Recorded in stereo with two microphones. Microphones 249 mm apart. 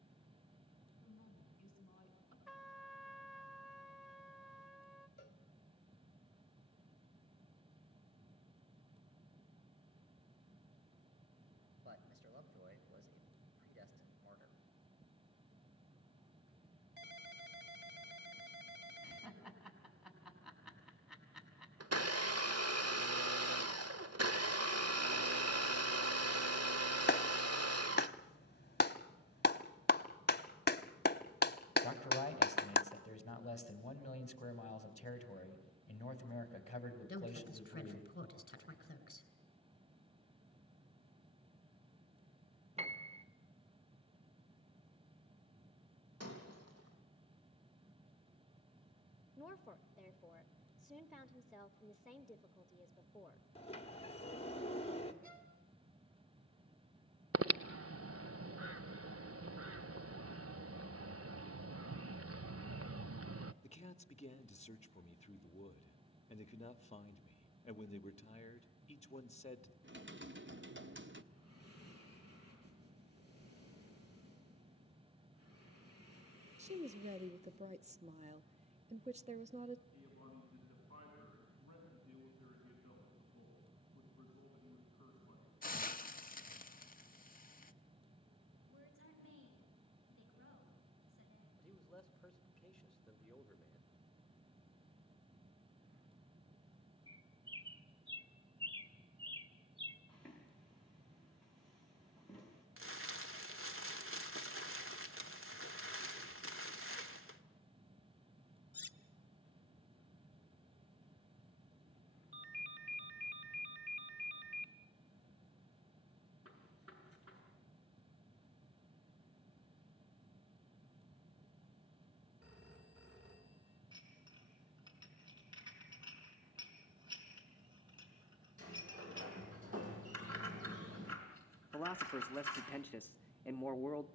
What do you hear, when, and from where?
1.0 s a woman speaking: 30° left (ahead or behind), 5 m
2.5 s a trumpet: centre (ahead or behind), 0.5 m
5.2 s a cowbell: 40° left (ahead or behind), 2 m
11.8 s a man speaking: 45° right (ahead or behind), 3 m
17.0 s a ringtone: 45° right (ahead or behind), 1.7 m
19.0 s laughter: centre (ahead or behind), 6 m
21.8 s a blender: 75° right (ahead or behind), 0.9 m
27.1 s a clap: 40° left (ahead or behind), 0.8 m
31.8 s a man speaking: 30° left (ahead or behind), 4 m
37.1 s a woman speaking: 40° left (ahead or behind), 3.5 m
42.8 s a piano: 25° right (ahead or behind), 0.9 m
46.2 s breaking glass: 80° right, 3.5 m
49.4 s a woman speaking: centre (ahead or behind), 1.1 m
53.5 s a sliding door: 25° left (ahead or behind), 1.6 m
55.2 s a violin: 35° right (ahead or behind), 4 m
57.3 s breathing: 65° right (ahead or behind), 0.6 m
63.6 s a man speaking: 25° left (ahead or behind), 1.1 m
69.8 s typing on a keyboard: 50° right (ahead or behind), 0.9 m
71.3 s breathing: 70° right (ahead or behind), 7 m
76.6 s a woman speaking: 25° right (ahead or behind), 0.7 m
79.9 s a man speaking: 80° right, 5.5 m
85.6 s a hiss: 35° left (ahead or behind), 0.7 m
88.7 s a woman speaking: 60° right (ahead or behind), 3.5 m
91.6 s a man speaking: 5° left (ahead or behind), 1.9 m
97.1 s a bird: 20° right (ahead or behind), 1.1 m
100.1 s footsteps: 5° left (ahead or behind), 6.5 m; by 102.7 s centre (ahead or behind), 8 m
102.8 s crumpling: 55° right (ahead or behind), 1.4 m
108.7 s cutlery clinking: 65° left (ahead or behind), 0.7 m
112.3 s a ringtone: 40° left (ahead or behind), 1.1 m
116.5 s a gunshot: 65° right (ahead or behind), 6 m
122.4 s a phone ringing: 45° right (ahead or behind), 4 m
123.9 s dishes clattering: 20° right (ahead or behind), 4.5 m
128.6 s a sliding door: 35° right (ahead or behind), 6.5 m
130.1 s keys jangling: 65° right (ahead or behind), 4.5 m
131.7 s a man speaking: 10° left (ahead or behind), 0.8 m